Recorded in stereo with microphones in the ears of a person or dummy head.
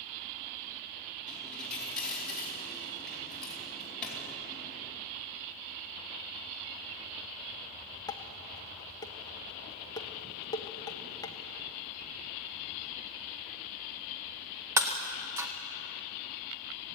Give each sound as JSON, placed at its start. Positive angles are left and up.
{"t": 1.3, "sound": "a dropped coin", "side_deg": 5, "distance_m": 4.0}
{"t": 8.1, "sound": "dishes clattering", "side_deg": 15, "distance_m": 0.7}
{"t": 14.8, "sound": "breaking glass", "side_deg": -10, "distance_m": 0.6}